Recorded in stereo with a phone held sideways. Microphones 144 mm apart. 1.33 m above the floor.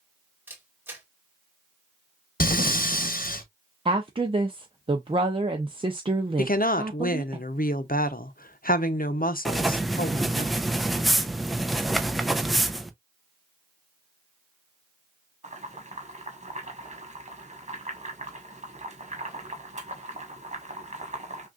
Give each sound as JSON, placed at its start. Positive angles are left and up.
{"t": 0.5, "sound": "a camera shutter", "side_deg": -15, "distance_m": 2.0}
{"t": 2.4, "sound": "breathing", "side_deg": 75, "distance_m": 0.9}
{"t": 3.9, "sound": "a woman speaking", "side_deg": -35, "distance_m": 0.6}
{"t": 6.4, "sound": "a woman speaking", "side_deg": 80, "distance_m": 0.7}
{"t": 9.4, "sound": "writing", "side_deg": 0, "distance_m": 0.5}
{"t": 15.4, "sound": "boiling", "side_deg": -50, "distance_m": 1.3}